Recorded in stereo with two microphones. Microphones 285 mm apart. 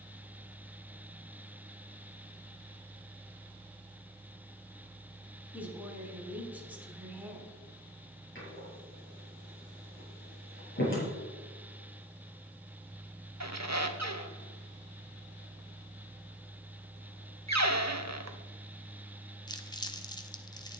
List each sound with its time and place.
5.5 s a woman speaking: 5° right (ahead or behind), 4 m
8.3 s a door slam: 45° left (ahead or behind), 6 m
13.4 s a squeak: 75° right (ahead or behind), 0.9 m
19.5 s crumpling: 15° left (ahead or behind), 1.1 m